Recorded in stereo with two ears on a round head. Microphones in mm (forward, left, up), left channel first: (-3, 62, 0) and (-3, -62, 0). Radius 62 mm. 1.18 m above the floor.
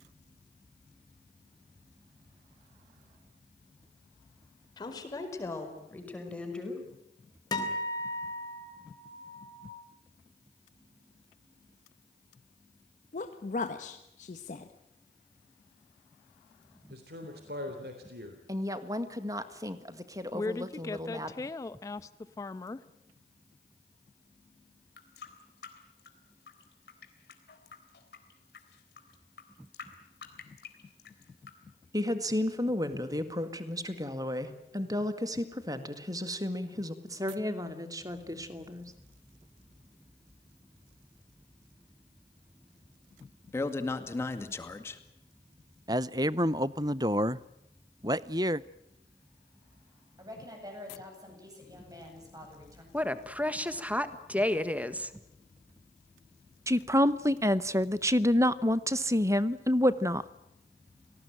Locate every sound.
4.8 s a woman speaking: 35° left (ahead or behind), 4.5 m; by 6.9 s 5° left (ahead or behind), 6 m
7.5 s a guitar: 30° left (ahead or behind), 4 m
13.1 s a woman speaking: 55° left (ahead or behind), 1.5 m
16.9 s a man speaking: 85° right, 3.5 m
18.5 s a woman speaking: 25° right (ahead or behind), 1.9 m
20.3 s a woman speaking: 20° left (ahead or behind), 1.1 m
25.0 s a running tap: 85° left, 3.5 m
31.9 s a woman speaking: 25° right (ahead or behind), 2 m
37.0 s a woman speaking: 25° right (ahead or behind), 2.5 m
43.5 s a man speaking: 20° left (ahead or behind), 2.5 m
45.9 s a man speaking: 25° right (ahead or behind), 0.5 m
50.2 s a woman speaking: 25° right (ahead or behind), 8.5 m
52.9 s a woman speaking: 10° right (ahead or behind), 1.5 m
56.7 s a woman speaking: 20° right (ahead or behind), 0.7 m